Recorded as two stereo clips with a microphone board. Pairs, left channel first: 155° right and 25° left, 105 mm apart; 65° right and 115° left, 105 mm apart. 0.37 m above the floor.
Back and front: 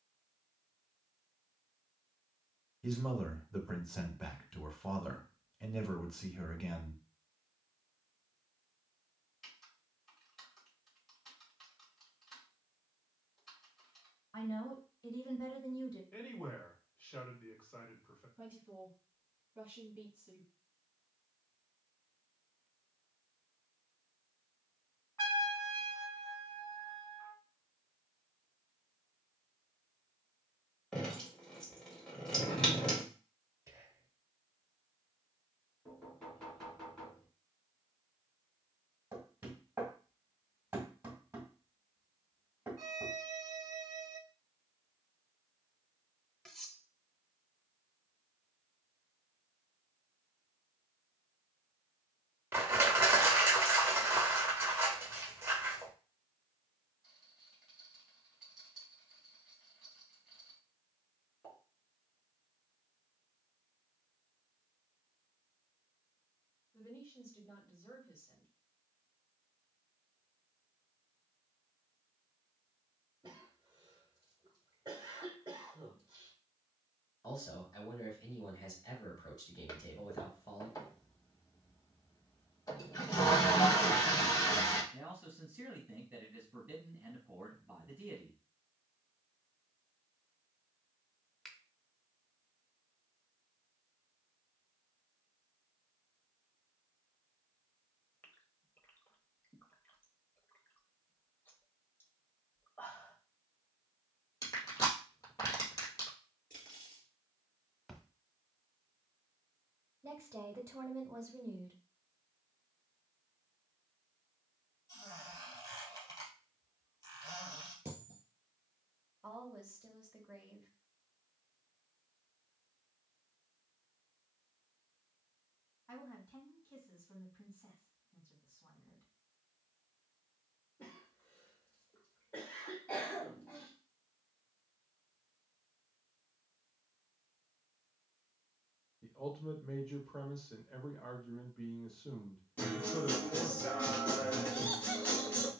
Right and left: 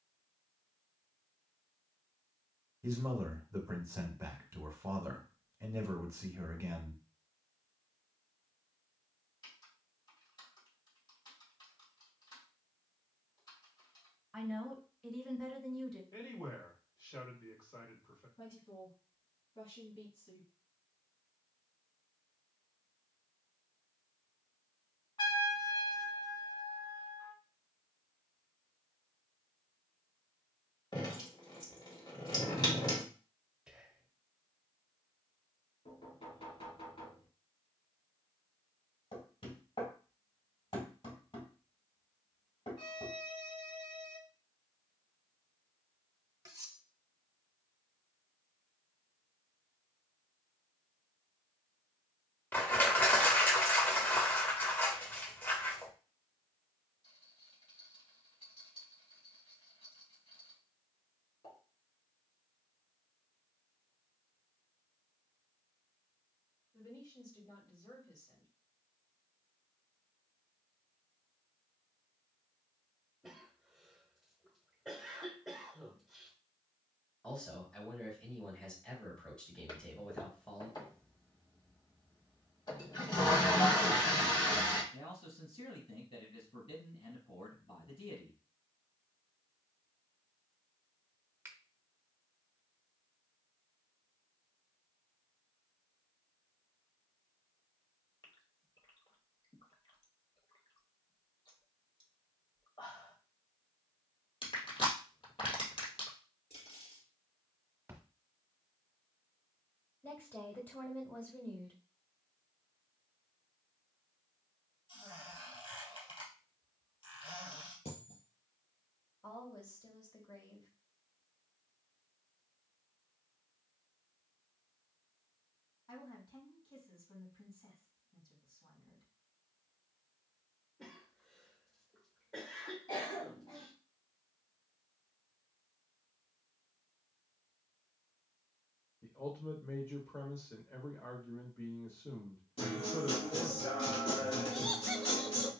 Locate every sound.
2.8 s a man speaking: 125° left, 0.9 m
9.4 s typing on a keyboard: 70° right, 2.0 m
14.3 s a woman speaking: 155° right, 1.9 m
16.1 s a man speaking: 90° right, 1.3 m
18.4 s a woman speaking: 45° right, 2.0 m
25.2 s a trumpet: 95° right, 3 m
30.9 s dripping: 80° right, 1.9 m
33.7 s whispering: 40° left, 1.1 m
35.9 s knocking: 75° right, 3 m
39.1 s knocking: 50° right, 1.7 m
42.8 s a violin: 30° right, 0.6 m
46.5 s cutlery clinking: 120° left, 0.7 m
52.5 s crushing: 15° right, 0.8 m
57.0 s a rattle: 60° right, 2.5 m
61.4 s a pop: 85° right, 3 m
66.7 s a woman speaking: 105° right, 1.9 m
73.2 s a cough: 30° left, 1.1 m
77.2 s a man speaking: 145° right, 1.9 m
79.7 s a toilet flushing: 105° right, 1.2 m
84.9 s a man speaking: 50° right, 2.5 m
91.5 s a finger snap: 120° left, 0.6 m
98.2 s a gasp: 90° right, 0.9 m
104.4 s crushing: 100° right, 2.0 m
106.5 s cutlery clinking: 80° right, 3 m
107.9 s a splash: 120° left, 1.1 m
110.0 s a woman speaking: 10° right, 1.2 m
114.9 s a squeak: 100° right, 2.5 m
117.8 s a dropped coin: 50° right, 2.5 m
119.2 s a woman speaking: 55° right, 2 m
125.9 s a woman speaking: 90° right, 3 m
130.8 s a cough: 145° right, 1.4 m
132.9 s a cough: 90° right, 2 m
139.0 s a man speaking: 85° right, 0.8 m
142.6 s a guitar: 85° right, 2.5 m
144.5 s laughter: 145° right, 1.0 m